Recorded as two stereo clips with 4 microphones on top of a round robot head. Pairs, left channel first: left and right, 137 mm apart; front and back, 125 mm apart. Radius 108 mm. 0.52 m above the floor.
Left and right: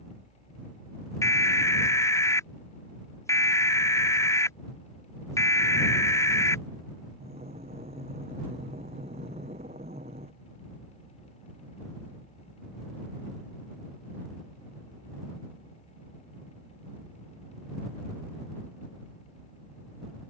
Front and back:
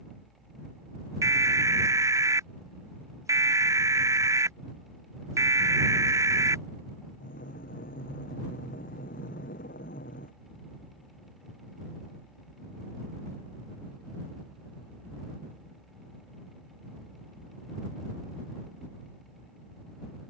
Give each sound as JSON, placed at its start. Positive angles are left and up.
{"t": 1.2, "sound": "an alarm", "azimuth_deg": 140}
{"t": 7.2, "sound": "breathing", "azimuth_deg": -30}